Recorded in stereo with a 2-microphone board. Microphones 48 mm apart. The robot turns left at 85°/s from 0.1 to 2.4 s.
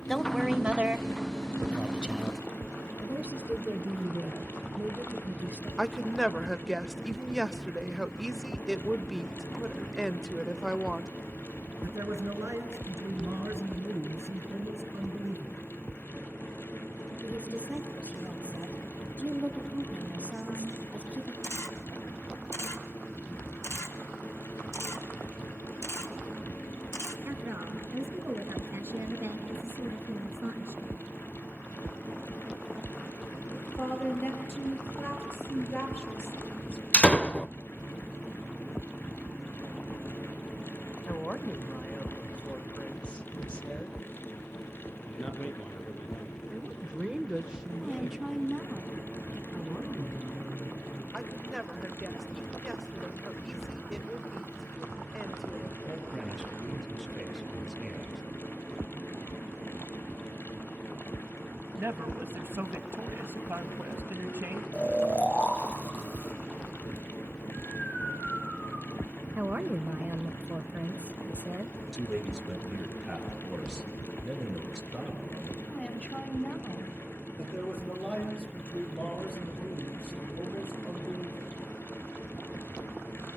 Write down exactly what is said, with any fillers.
Don't worry, Mother, replied the child. I could never have guessed, even yesterday, how easy it would be to put an end to it if I wanted. But there was an alliance between Mars and the Moon seemed almost unbelievable. With the effect of that, do look at me and sounds of stupid. After all, those people without actually understand the sort of human science. Father Neptune claps and rashes. How are you, my Lord Prince? He said. Not wait longer, but we What dream does she I am trying now. How are you? I could never have guessed, even yesterday, how easy it would be to put an end to it. That grasp leaves in space in its hands. Never was it so victorious a conquest interchanged. How are you, my unlooked for friends? He said. Two ladies went near the path of horse. Never noticed Bob. I am trying now. But there was an alliance between Mars and the Moon, so almost unbelievable.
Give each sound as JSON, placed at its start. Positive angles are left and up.
{"t": 0.1, "sound": "a man speaking", "azimuth_deg": 10, "distance_m": 1.2}
{"t": 3.0, "sound": "a woman speaking", "side_deg": -25, "distance_m": 7.0}
{"t": 5.8, "sound": "a woman speaking", "side_deg": 0, "distance_m": 0.9}
{"t": 11.8, "sound": "a man speaking", "side_deg": -75, "distance_m": 5.0}
{"t": 17.2, "sound": "a woman speaking", "side_deg": -20, "distance_m": 8.0}
{"t": 21.4, "sound": "a camera shutter", "side_deg": 80, "distance_m": 1.8}
{"t": 27.2, "sound": "a woman speaking", "side_deg": -55, "distance_m": 5.5}
{"t": 33.5, "sound": "a woman speaking", "side_deg": 45, "distance_m": 7.0}
{"t": 36.9, "sound": "a door slam", "side_deg": 30, "distance_m": 0.6}
{"t": 41.1, "sound": "a woman speaking", "side_deg": 25, "distance_m": 1.6}
{"t": 45.1, "sound": "a man speaking", "side_deg": 50, "distance_m": 5.5}
{"t": 46.5, "sound": "a woman speaking", "side_deg": -15, "distance_m": 1.2}
{"t": 47.8, "sound": "a woman speaking", "side_deg": -5, "distance_m": 2.5}
{"t": 49.5, "sound": "a woman speaking", "side_deg": 20, "distance_m": 4.0}
{"t": 51.1, "sound": "a woman speaking", "side_deg": 5, "distance_m": 0.9}
{"t": 55.8, "sound": "a man speaking", "side_deg": 5, "distance_m": 8.5}
{"t": 61.8, "sound": "a man speaking", "side_deg": -50, "distance_m": 3.0}
{"t": 64.7, "sound": "snoring", "side_deg": 30, "distance_m": 4.5}
{"t": 69.3, "sound": "a woman speaking", "side_deg": -40, "distance_m": 1.1}
{"t": 71.9, "sound": "a man speaking", "side_deg": -5, "distance_m": 7.0}
{"t": 75.7, "sound": "a woman speaking", "side_deg": 25, "distance_m": 2.0}
{"t": 77.4, "sound": "a man speaking", "side_deg": 35, "distance_m": 9.5}